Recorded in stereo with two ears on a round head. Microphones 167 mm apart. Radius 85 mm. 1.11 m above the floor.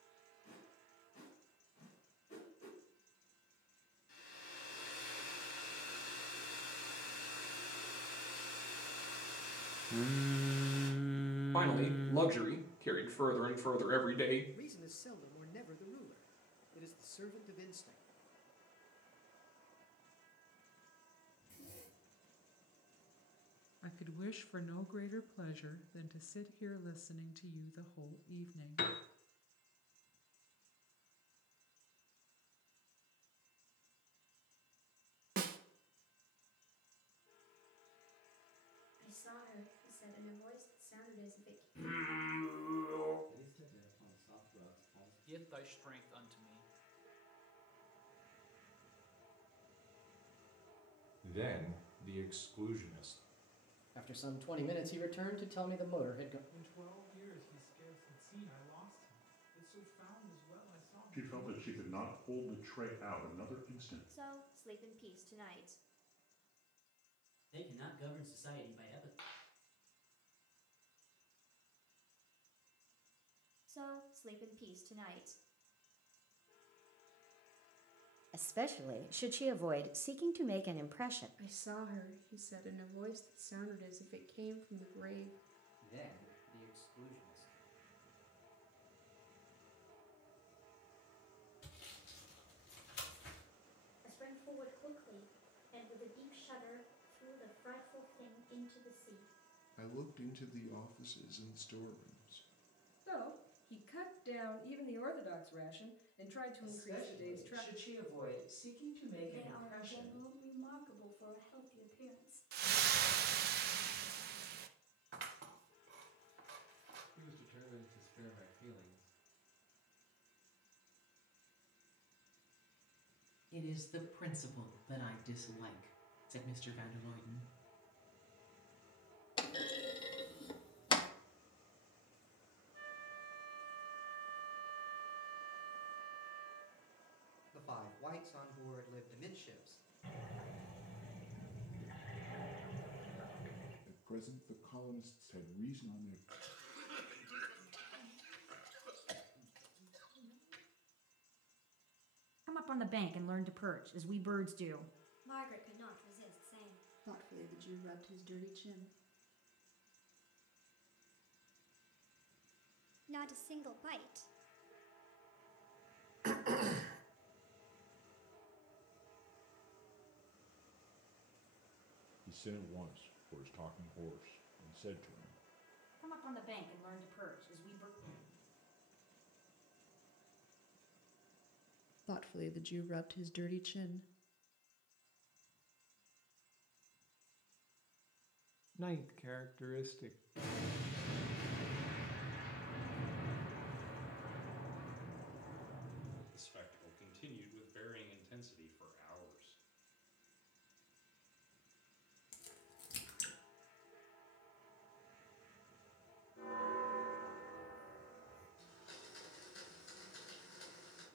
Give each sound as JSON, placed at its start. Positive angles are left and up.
{"t": 0.4, "sound": "a whoosh", "side_deg": 40, "distance_m": 4.5}
{"t": 4.1, "sound": "a hair dryer", "side_deg": 50, "distance_m": 3.0}
{"t": 9.9, "sound": "singing", "side_deg": 0, "distance_m": 0.6}
{"t": 11.5, "sound": "a man speaking", "side_deg": 15, "distance_m": 1.9}
{"t": 14.5, "sound": "a man speaking", "side_deg": 50, "distance_m": 1.0}
{"t": 21.4, "sound": "a zipper", "side_deg": 45, "distance_m": 5.0}
{"t": 23.8, "sound": "a woman speaking", "side_deg": 70, "distance_m": 0.7}
{"t": 28.8, "sound": "a piano", "side_deg": 55, "distance_m": 1.5}
{"t": 35.4, "sound": "a snare drum", "side_deg": -45, "distance_m": 0.9}
{"t": 39.0, "sound": "a woman speaking", "side_deg": 55, "distance_m": 4.0}
{"t": 41.8, "sound": "singing", "side_deg": 30, "distance_m": 3.0}
{"t": 43.3, "sound": "a man speaking", "side_deg": 35, "distance_m": 5.5}
{"t": 45.3, "sound": "a man speaking", "side_deg": -5, "distance_m": 1.6}
{"t": 51.2, "sound": "a man speaking", "side_deg": -25, "distance_m": 1.8}
{"t": 54.0, "sound": "a man speaking", "side_deg": 25, "distance_m": 1.4}
{"t": 56.5, "sound": "a man speaking", "side_deg": 50, "distance_m": 4.5}
{"t": 61.1, "sound": "a man speaking", "side_deg": 10, "distance_m": 1.8}
{"t": 64.1, "sound": "a woman speaking", "side_deg": 0, "distance_m": 1.3}
{"t": 67.5, "sound": "a man speaking", "side_deg": 60, "distance_m": 3.5}
{"t": 69.2, "sound": "a dropped coin", "side_deg": 30, "distance_m": 4.0}
{"t": 73.7, "sound": "a woman speaking", "side_deg": -20, "distance_m": 1.8}
{"t": 78.3, "sound": "a woman speaking", "side_deg": -10, "distance_m": 0.6}
{"t": 81.4, "sound": "a woman speaking", "side_deg": -60, "distance_m": 1.5}
{"t": 85.8, "sound": "a man speaking", "side_deg": 40, "distance_m": 2.0}
{"t": 91.6, "sound": "sawing", "side_deg": 55, "distance_m": 3.5}
{"t": 94.0, "sound": "a woman speaking", "side_deg": 25, "distance_m": 3.0}
{"t": 99.8, "sound": "a man speaking", "side_deg": 45, "distance_m": 1.0}
{"t": 103.1, "sound": "a woman speaking", "side_deg": 60, "distance_m": 2.5}
{"t": 106.6, "sound": "a woman speaking", "side_deg": 40, "distance_m": 6.0}
{"t": 109.3, "sound": "a woman speaking", "side_deg": 50, "distance_m": 4.5}
{"t": 112.5, "sound": "a splash", "side_deg": -50, "distance_m": 0.7}
{"t": 115.1, "sound": "scissors", "side_deg": -60, "distance_m": 1.9}
{"t": 117.2, "sound": "a man speaking", "side_deg": 40, "distance_m": 5.5}
{"t": 123.5, "sound": "a woman speaking", "side_deg": 40, "distance_m": 2.0}
{"t": 129.4, "sound": "a clunk", "side_deg": 25, "distance_m": 0.7}
{"t": 132.7, "sound": "a flute", "side_deg": 25, "distance_m": 3.0}
{"t": 137.5, "sound": "a man speaking", "side_deg": 45, "distance_m": 2.5}
{"t": 140.0, "sound": "breathing", "side_deg": 65, "distance_m": 5.5}
{"t": 143.9, "sound": "a man speaking", "side_deg": 45, "distance_m": 0.9}
{"t": 146.3, "sound": "a cough", "side_deg": -80, "distance_m": 1.9}
{"t": 152.5, "sound": "a woman speaking", "side_deg": -70, "distance_m": 0.6}
{"t": 155.2, "sound": "a woman speaking", "side_deg": 80, "distance_m": 1.9}
{"t": 157.1, "sound": "a woman speaking", "side_deg": -70, "distance_m": 2.0}
{"t": 163.1, "sound": "a woman speaking", "side_deg": -40, "distance_m": 0.7}
{"t": 166.2, "sound": "throat clearing", "side_deg": -40, "distance_m": 1.0}
{"t": 172.3, "sound": "a man speaking", "side_deg": -25, "distance_m": 0.6}
{"t": 176.0, "sound": "a woman speaking", "side_deg": 30, "distance_m": 3.0}
{"t": 178.0, "sound": "a whoosh", "side_deg": 30, "distance_m": 4.0}
{"t": 182.1, "sound": "a woman speaking", "side_deg": 45, "distance_m": 0.5}
{"t": 188.8, "sound": "a man speaking", "side_deg": 10, "distance_m": 0.8}
{"t": 190.3, "sound": "an explosion", "side_deg": 50, "distance_m": 2.5}
{"t": 196.3, "sound": "a man speaking", "side_deg": 35, "distance_m": 2.0}
{"t": 202.3, "sound": "a crack", "side_deg": 55, "distance_m": 1.5}
{"t": 206.4, "sound": "a bell", "side_deg": 60, "distance_m": 3.0}
{"t": 208.6, "sound": "a blender", "side_deg": 65, "distance_m": 4.0}